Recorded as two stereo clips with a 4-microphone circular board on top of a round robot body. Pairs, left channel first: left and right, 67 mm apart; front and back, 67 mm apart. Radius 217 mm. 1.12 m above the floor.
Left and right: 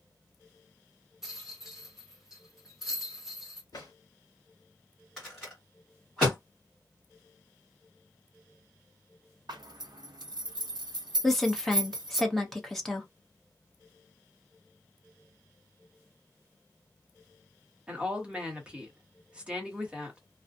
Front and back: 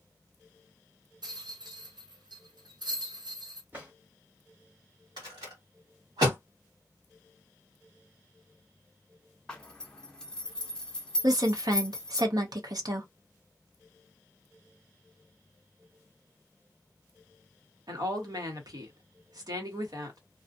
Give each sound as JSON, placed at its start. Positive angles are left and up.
{"t": 1.2, "sound": "a rattle", "azimuth_deg": -175, "distance_m": 1.2}
{"t": 3.7, "sound": "a drawer", "azimuth_deg": 125, "distance_m": 1.3}
{"t": 5.2, "sound": "a rattle", "azimuth_deg": 180, "distance_m": 1.0}
{"t": 9.5, "sound": "a zipper", "azimuth_deg": -80, "distance_m": 0.6}
{"t": 11.2, "sound": "a woman speaking", "azimuth_deg": 175, "distance_m": 1.0}
{"t": 17.9, "sound": "a woman speaking", "azimuth_deg": -165, "distance_m": 1.2}